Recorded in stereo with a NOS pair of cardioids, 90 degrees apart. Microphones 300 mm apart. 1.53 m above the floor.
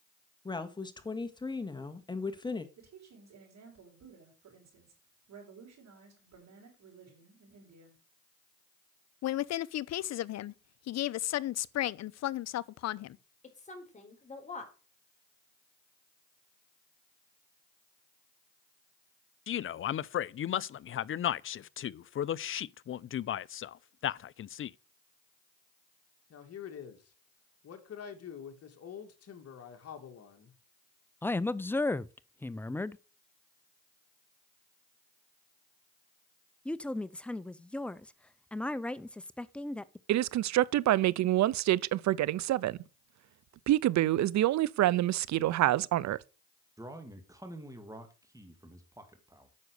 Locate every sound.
0.5 s a woman speaking: 15° left, 1.8 m
2.8 s a woman speaking: 65° right, 6 m
9.2 s a woman speaking: 60° left, 0.7 m
13.4 s a woman speaking: 25° left, 4.5 m
19.5 s a man speaking: 45° left, 0.6 m
26.3 s a man speaking: 55° left, 2.5 m
31.2 s a man speaking: 5° left, 0.6 m
36.6 s a woman speaking: 5° left, 0.6 m
40.1 s a woman speaking: 70° right, 0.6 m
46.8 s a man speaking: 10° right, 2 m